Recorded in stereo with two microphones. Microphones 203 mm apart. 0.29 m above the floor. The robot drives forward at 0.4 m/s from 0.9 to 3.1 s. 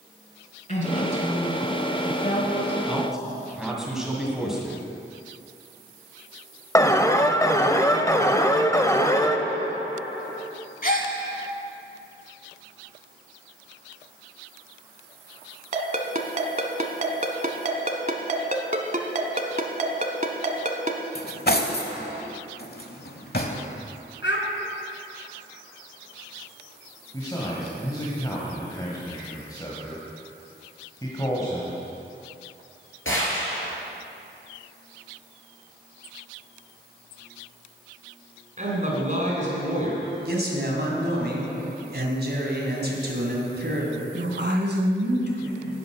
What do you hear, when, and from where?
0.7 s a woman speaking: 35° left (ahead or behind), 4 m; by 2.8 s 30° left (ahead or behind), 4.5 m
2.9 s a man speaking: centre (ahead or behind), 2 m
6.8 s an alarm: 15° left (ahead or behind), 0.6 m
10.8 s a gasp: 45° left (ahead or behind), 1.2 m
15.7 s a ringtone: 40° right (ahead or behind), 1.1 m
21.1 s cutlery clinking: 50° left (ahead or behind), 1.0 m
24.2 s a child speaking: 65° left (ahead or behind), 2.5 m
27.1 s a man speaking: 20° left (ahead or behind), 1.7 m
33.0 s a gunshot: 80° left, 3 m
38.6 s a man speaking: 35° right (ahead or behind), 3 m
40.2 s a man speaking: 55° right (ahead or behind), 2.5 m
44.1 s a woman speaking: 60° right (ahead or behind), 2.5 m